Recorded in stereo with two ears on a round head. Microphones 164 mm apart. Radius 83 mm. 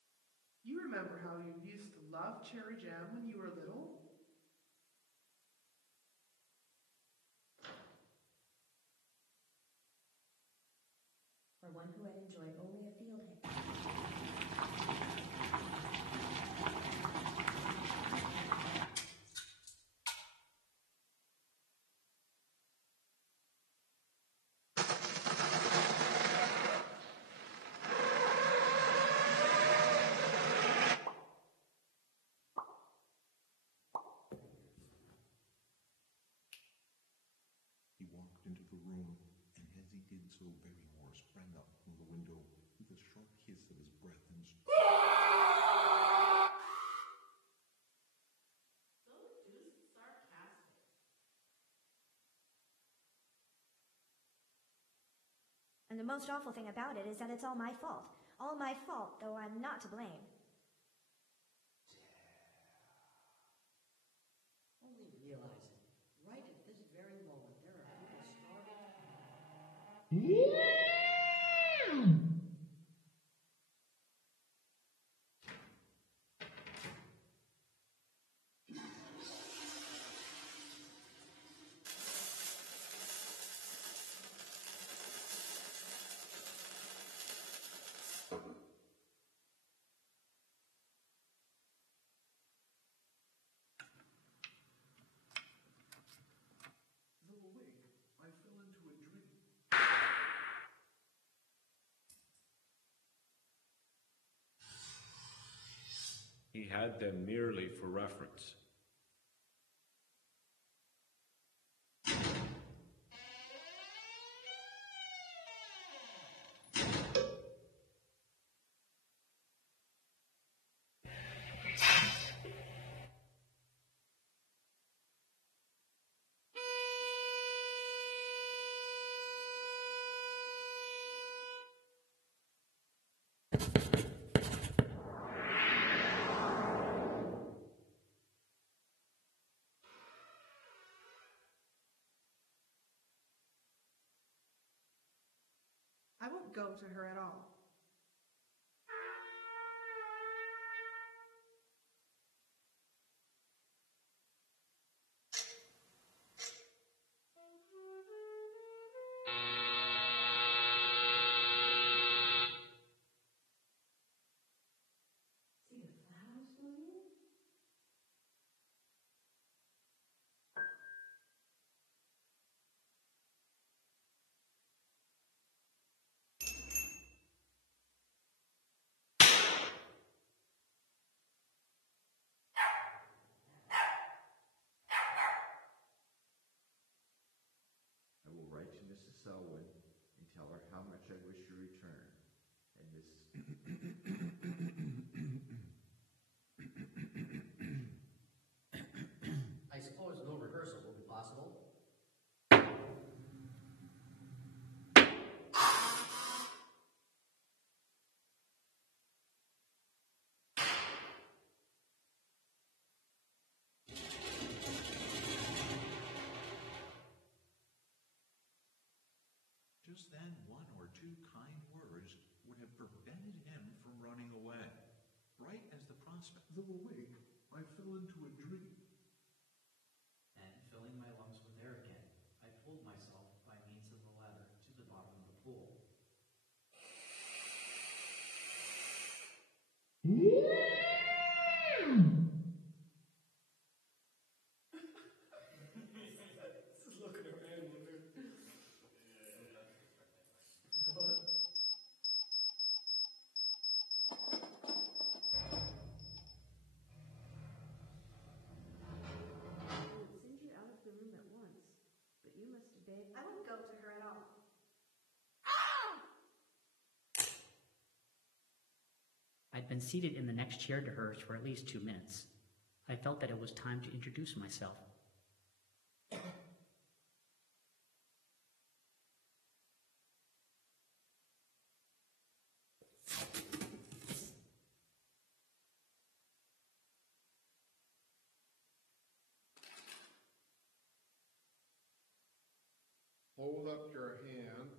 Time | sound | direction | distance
0.6 | a woman speaking | 60° right (ahead or behind) | 3.5 m
7.6 | a microwave | 65° right (ahead or behind) | 3 m
11.6 | a woman speaking | 15° right (ahead or behind) | 3.5 m
13.4 | boiling | 35° right (ahead or behind) | 1.0 m
19.0 | a splash | 20° left (ahead or behind) | 1.9 m
24.8 | sawing | 55° right (ahead or behind) | 0.7 m
31.1 | a pop | 80° right | 1.3 m
34.3 | a finger snap | 80° left | 1.7 m
38.0 | a man speaking | 45° left (ahead or behind) | 1.6 m
44.7 | a scream | 35° right (ahead or behind) | 1.2 m
46.6 | an alarm | 70° right (ahead or behind) | 3 m
49.0 | a woman speaking | 70° right (ahead or behind) | 6 m
55.9 | a woman speaking | centre (ahead or behind) | 1.4 m
61.9 | whispering | 25° right (ahead or behind) | 6.5 m
64.8 | a man speaking | 55° right (ahead or behind) | 3.5 m
67.8 | a squeak | 40° right (ahead or behind) | 2 m
70.1 | a scream | 40° left (ahead or behind) | 1.7 m
75.4 | a cupboard door | 55° left (ahead or behind) | 2.5 m
78.7 | a toilet flushing | 55° right (ahead or behind) | 8 m
81.8 | frying | 80° right | 4.5 m
88.3 | dishes clattering | 25° right (ahead or behind) | 1.3 m
93.8 | chopping | 75° right (ahead or behind) | 0.6 m
97.2 | a man speaking | 90° right | 4 m
99.7 | a gunshot | 55° left (ahead or behind) | 0.6 m
102.1 | scissors | 25° right (ahead or behind) | 5 m
104.6 | cutlery clinking | 70° right (ahead or behind) | 6.5 m
106.5 | a man speaking | 55° left (ahead or behind) | 1.1 m
112.0 | a door slam | 55° left (ahead or behind) | 3.5 m
117.2 | a cowbell | 90° right | 0.9 m
121.0 | a hiss | 40° left (ahead or behind) | 1.0 m
126.5 | a violin | 40° right (ahead or behind) | 1.2 m
133.5 | writing | 40° right (ahead or behind) | 0.7 m
134.9 | a whoosh | 15° left (ahead or behind) | 1.7 m
139.8 | a squeak | 55° right (ahead or behind) | 2.5 m
146.2 | a woman speaking | 65° right (ahead or behind) | 1.4 m
148.9 | a trumpet | 75° right (ahead or behind) | 4.5 m
155.3 | ticking | 20° right (ahead or behind) | 2.5 m
157.4 | a flute | 25° left (ahead or behind) | 0.9 m
159.3 | a buzzer | 10° left (ahead or behind) | 2.5 m
165.6 | a woman speaking | 20° right (ahead or behind) | 7.5 m
170.6 | a piano | 40° left (ahead or behind) | 0.9 m
176.4 | a bicycle bell | 50° right (ahead or behind) | 4 m
179.2 | a clap | 35° left (ahead or behind) | 1.0 m
182.6 | a dog barking | 40° right (ahead or behind) | 6 m
188.2 | a man speaking | 85° right | 1.6 m
193.3 | a cough | 40° right (ahead or behind) | 0.8 m
199.7 | a man speaking | 85° right | 7 m
202.5 | hammering | 60° right (ahead or behind) | 0.6 m
205.5 | a drill | 25° right (ahead or behind) | 9 m
210.6 | a clap | 40° right (ahead or behind) | 3 m
213.9 | dishes clattering | 30° right (ahead or behind) | 2.5 m
219.8 | a man speaking | 75° left (ahead or behind) | 2 m
226.5 | a man speaking | 85° left | 2.5 m
230.3 | a man speaking | 75° right (ahead or behind) | 7.5 m
236.7 | a hiss | 30° right (ahead or behind) | 4 m
240.0 | a scream | 45° left (ahead or behind) | 2.0 m
244.7 | laughter | 10° right (ahead or behind) | 3.5 m
250.7 | an alarm clock | 30° left (ahead or behind) | 1.4 m
255.3 | a sliding door | 5° right (ahead or behind) | 8.5 m
259.9 | a woman speaking | 70° right (ahead or behind) | 1.3 m
263.1 | a woman speaking | 80° right | 5 m
265.4 | a scream | 20° right (ahead or behind) | 1.6 m
267.1 | a camera shutter | 10° left (ahead or behind) | 1.3 m
269.5 | a man speaking | 60° left (ahead or behind) | 1.1 m
276.1 | a cough | 30° right (ahead or behind) | 3 m
282.8 | tape being pulled | 70° right (ahead or behind) | 1.4 m
289.6 | a pop | 50° left (ahead or behind) | 3.5 m
293.4 | a man speaking | 50° right (ahead or behind) | 2 m